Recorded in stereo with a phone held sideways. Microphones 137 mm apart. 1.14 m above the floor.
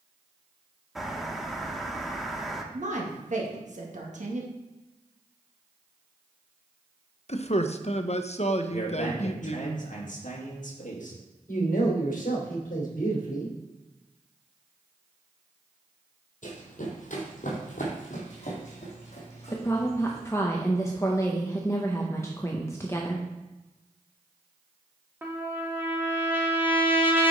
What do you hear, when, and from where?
0.9 s a bird: centre (ahead or behind), 0.8 m
2.7 s a woman speaking: 60° right (ahead or behind), 1.7 m
7.3 s a man speaking: 50° left (ahead or behind), 0.7 m
8.7 s a man speaking: 60° left (ahead or behind), 2 m
11.5 s a man speaking: 70° left (ahead or behind), 3 m
16.4 s running footsteps: 65° left (ahead or behind), 2.5 m; by 20.2 s 50° left (ahead or behind), 4 m
19.5 s a woman speaking: 20° left (ahead or behind), 0.8 m
25.2 s a trumpet: 15° right (ahead or behind), 1.2 m